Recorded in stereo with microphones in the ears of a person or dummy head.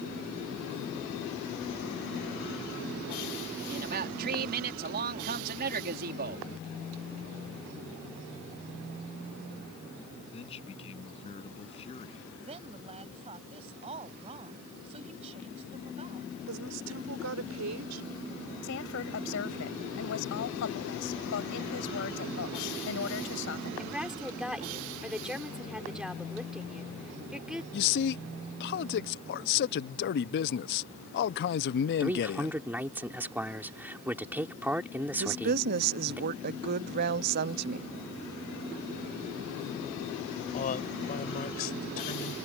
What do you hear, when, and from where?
3.7 s a man speaking: 55° right (ahead or behind)
10.3 s a man speaking: 30° left (ahead or behind)
12.4 s a woman speaking: 35° right (ahead or behind)
16.5 s a woman speaking: 80° right
18.6 s a woman speaking: 75° left (ahead or behind)
23.8 s a woman speaking: 10° right (ahead or behind)
27.7 s a man speaking: 55° left (ahead or behind)
32.0 s a man speaking: 5° right (ahead or behind)
35.2 s a woman speaking: 50° right (ahead or behind)
40.5 s a woman speaking: 40° left (ahead or behind)